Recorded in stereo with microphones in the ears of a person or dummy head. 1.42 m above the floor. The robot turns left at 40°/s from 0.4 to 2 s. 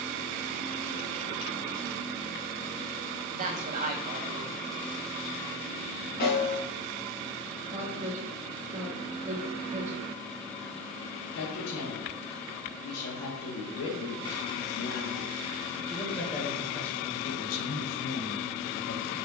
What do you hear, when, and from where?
3.3 s a man speaking: 40° right (ahead or behind), 1.1 m
6.2 s a snare drum: 65° left (ahead or behind), 3.5 m
7.7 s a woman speaking: 35° right (ahead or behind), 2 m
11.3 s a woman speaking: 85° left, 1.9 m
15.9 s a man speaking: 10° left (ahead or behind), 1.1 m
17.2 s a man speaking: 80° left, 1.3 m